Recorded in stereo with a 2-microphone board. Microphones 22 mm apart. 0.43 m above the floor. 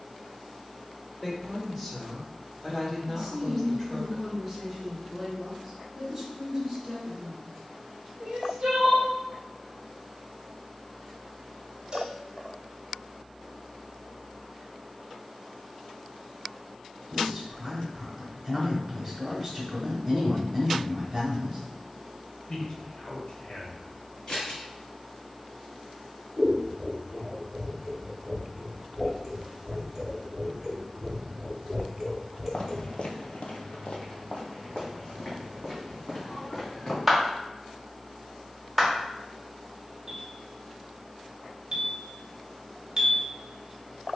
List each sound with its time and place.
1.2 s a woman speaking: centre (ahead or behind), 0.9 m; by 4.1 s 5° left (ahead or behind), 1.3 m
3.1 s a woman speaking: centre (ahead or behind), 1.4 m
8.2 s crying: 35° right (ahead or behind), 1.3 m
11.9 s a cowbell: 40° right (ahead or behind), 0.8 m
17.1 s a man speaking: 20° right (ahead or behind), 1.4 m
22.5 s a man speaking: 40° left (ahead or behind), 1.2 m
24.3 s scissors: 35° left (ahead or behind), 1.6 m
26.4 s scissors: 10° right (ahead or behind), 1.5 m
32.5 s footsteps: 35° left (ahead or behind), 0.6 m; by 37.0 s 40° left (ahead or behind), 3 m
37.1 s a clap: centre (ahead or behind), 1.0 m
40.1 s a bell: 25° right (ahead or behind), 0.9 m